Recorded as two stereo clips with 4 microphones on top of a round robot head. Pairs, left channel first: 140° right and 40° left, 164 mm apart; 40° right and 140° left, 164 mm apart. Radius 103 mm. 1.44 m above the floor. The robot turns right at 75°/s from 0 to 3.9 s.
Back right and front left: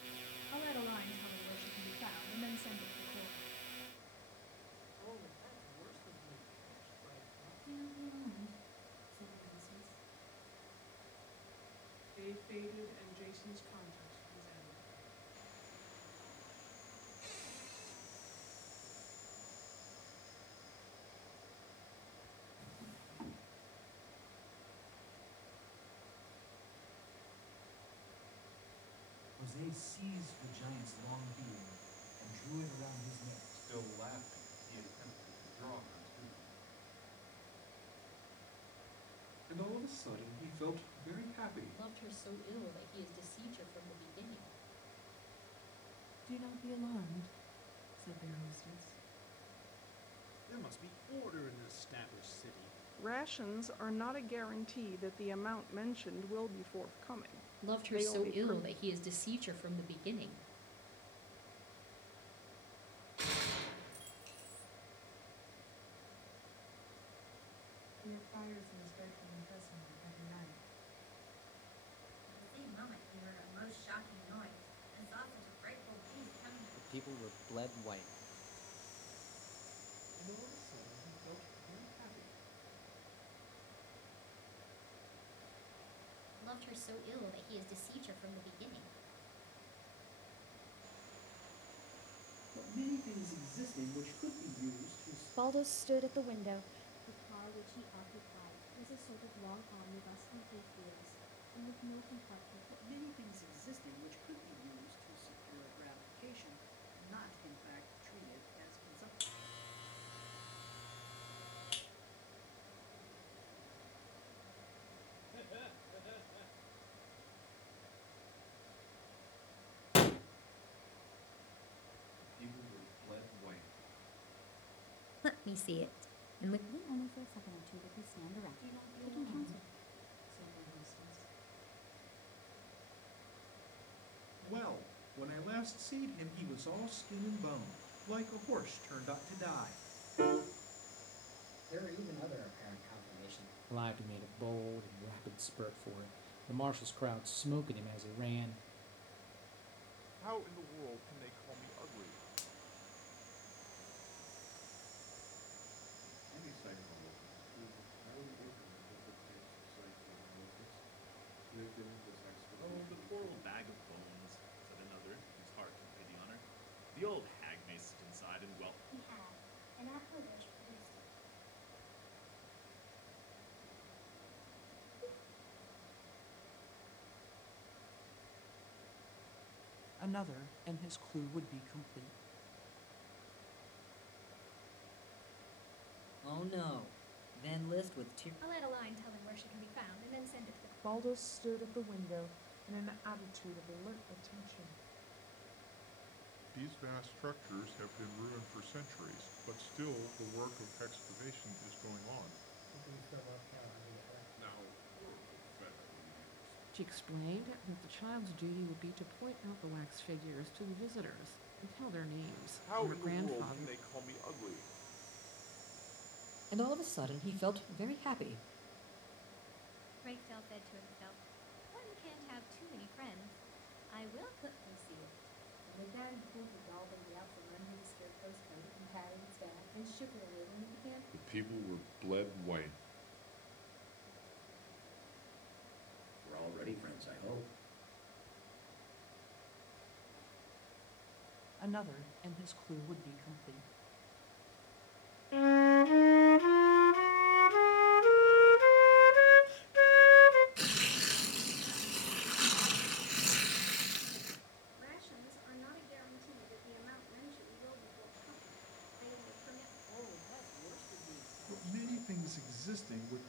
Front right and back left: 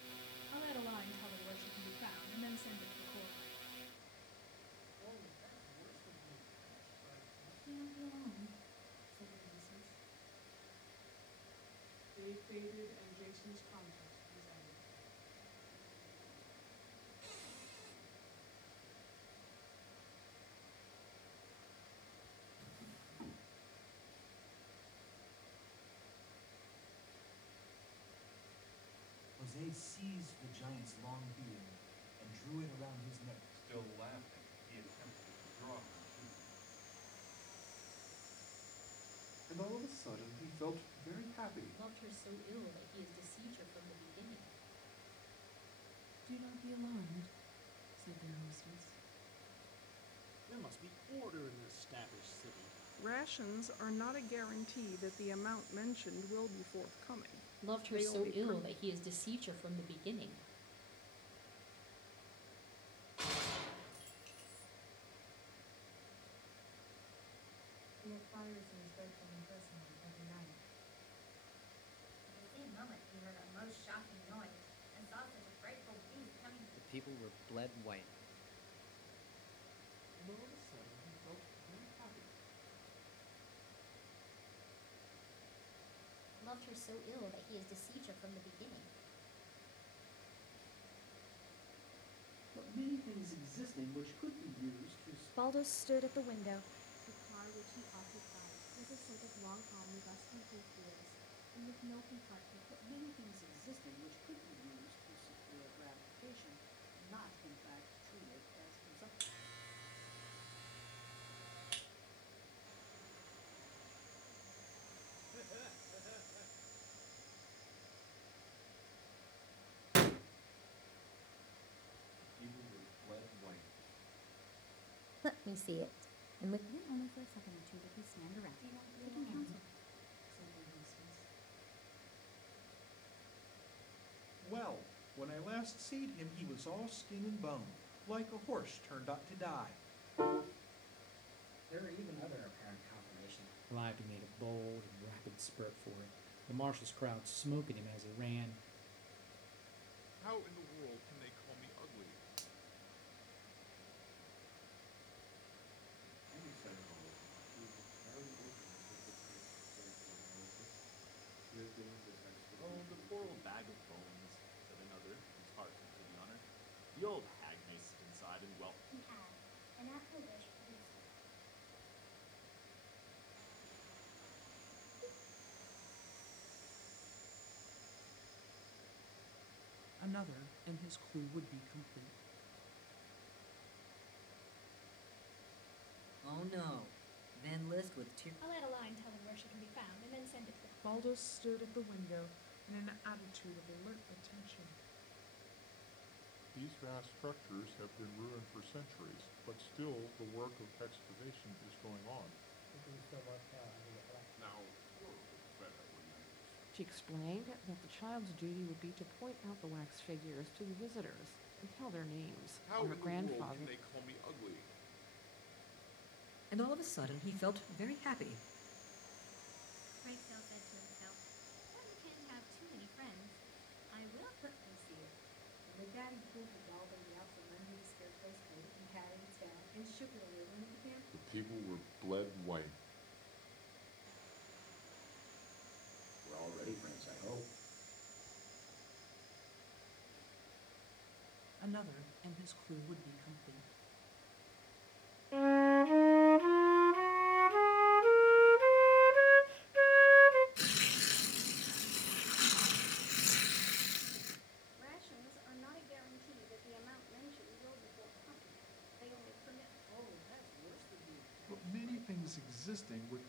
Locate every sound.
0.5 s a woman speaking: 170° left, 3 m; by 3.5 s 30° left, 3 m
5.0 s a woman speaking: 125° left, 4.5 m
7.6 s a woman speaking: 65° left, 7 m
12.2 s a woman speaking: 70° left, 7 m
17.2 s a cupboard door: 85° left, 5.5 m
22.6 s a drawer: 115° left, 5.5 m
29.4 s a man speaking: 50° left, 3.5 m
33.5 s a man speaking: 100° left, 8.5 m
39.5 s a man speaking: 35° left, 3 m
41.7 s a woman speaking: 155° left, 3.5 m
46.3 s a woman speaking: 140° left, 2 m
50.5 s a man speaking: 165° right, 1.2 m
53.0 s a woman speaking: 55° right, 0.5 m
57.6 s a woman speaking: 80° left, 1.7 m
63.2 s a gunshot: 55° left, 5 m
68.0 s a woman speaking: 60° left, 7 m
72.3 s a woman speaking: 55° left, 7 m
76.8 s a man speaking: 75° right, 0.7 m
80.2 s a man speaking: 80° left, 2 m
86.4 s a woman speaking: 30° left, 2 m
92.5 s a man speaking: 80° left, 3 m
95.4 s a woman speaking: 10° right, 0.6 m
97.1 s a woman speaking: 175° left, 1.2 m
102.7 s a man speaking: 70° left, 2.5 m
109.2 s a buzzer: 165° left, 1.6 m
115.3 s laughter: 165° left, 2 m
120.0 s a gunshot: 165° left, 0.8 m
122.2 s a man speaking: 75° left, 7.5 m
125.2 s a woman speaking: 150° right, 0.8 m
126.7 s a woman speaking: 75° right, 0.7 m
128.6 s a woman speaking: 85° left, 6.5 m
134.4 s a man speaking: 50° left, 2.5 m
140.2 s a piano: 70° left, 1.7 m
141.7 s a man speaking: 105° left, 6.5 m
143.7 s a man speaking: 95° left, 0.8 m
150.2 s a man speaking: 35° right, 0.9 m
152.4 s a finger snap: 150° right, 0.8 m
156.3 s a man speaking: 90° left, 4.5 m
162.6 s a man speaking: 75° left, 1.6 m
168.9 s a woman speaking: 95° left, 7.5 m
175.0 s a cowbell: 110° left, 4.5 m
180.0 s a woman speaking: 130° left, 1.0 m
186.2 s a man speaking: 165° left, 1.5 m
188.4 s a woman speaking: 10° left, 1.5 m
190.8 s a woman speaking: 30° right, 1.1 m
196.5 s a man speaking: 25° left, 0.9 m
202.7 s a man speaking: 25° left, 1.6 m
204.4 s a man speaking: 60° left, 3 m
206.7 s a woman speaking: 50° left, 0.8 m
212.7 s a man speaking: 65° right, 1.0 m
216.5 s a man speaking: 20° right, 1.1 m
220.0 s a woman speaking: 135° left, 1.7 m
224.4 s a woman speaking: 105° left, 3 m
231.1 s a man speaking: 75° left, 1.4 m
236.2 s a man speaking: 85° left, 4 m
241.6 s a woman speaking: 125° left, 1.5 m
245.3 s a flute: 140° right, 0.7 m
250.6 s tearing paper: 45° right, 2 m
254.8 s a woman speaking: 55° left, 3.5 m
259.9 s a woman speaking: 165° left, 3 m
261.5 s a man speaking: 55° left, 1.9 m